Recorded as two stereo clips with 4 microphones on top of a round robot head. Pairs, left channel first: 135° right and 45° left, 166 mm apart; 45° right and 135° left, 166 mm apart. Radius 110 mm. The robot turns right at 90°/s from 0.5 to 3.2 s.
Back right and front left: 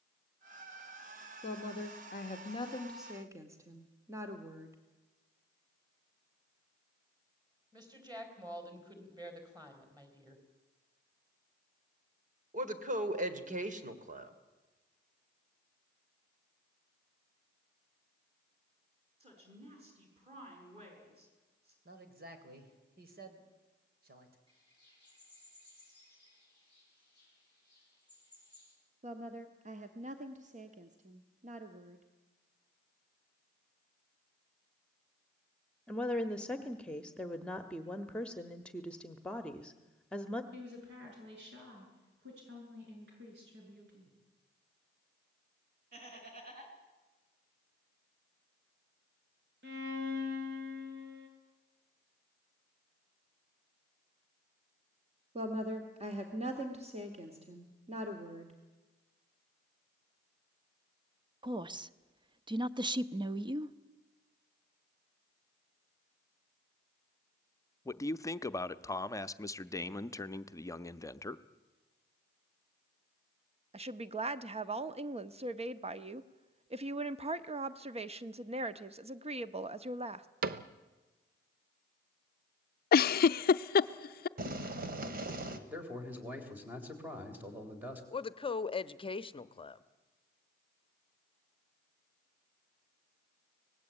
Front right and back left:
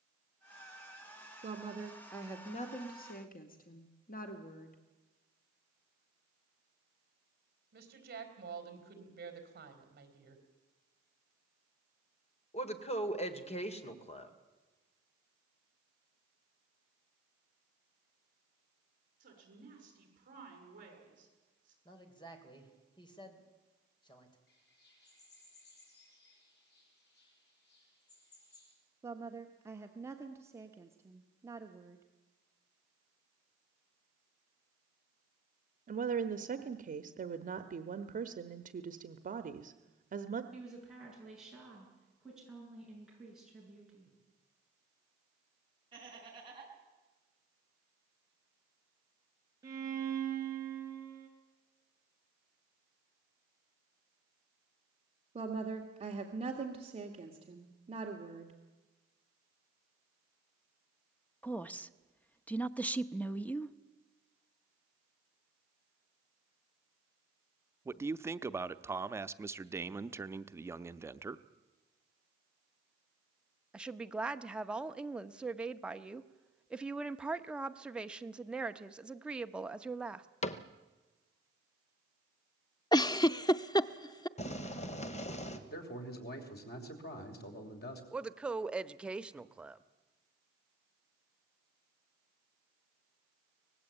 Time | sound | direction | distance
1.4 | a woman speaking | 175° left | 1.9 m
7.7 | a woman speaking | 110° left | 4.5 m
12.5 | a woman speaking | 5° left | 2 m
19.2 | a woman speaking | 95° left | 7 m
21.9 | a man speaking | 20° left | 3.5 m
24.5 | a bird | 20° right | 9 m
29.0 | a woman speaking | 70° left | 1.4 m
35.9 | a woman speaking | 140° left | 1.1 m
40.5 | a woman speaking | 50° left | 7.5 m
45.9 | laughter | 75° left | 5.5 m
49.6 | a violin | 65° left | 3.5 m
55.4 | a woman speaking | 90° left | 2.0 m
61.4 | a woman speaking | 25° left | 0.8 m
67.8 | a man speaking | 170° right | 0.8 m
73.7 | a woman speaking | 55° left | 0.9 m
80.4 | a cupboard door | 10° left | 0.8 m
82.9 | a giggle | 110° right | 0.5 m
84.4 | boiling | 10° left | 1.5 m
85.7 | a man speaking | 35° right | 3.5 m
88.1 | a woman speaking | 145° right | 0.9 m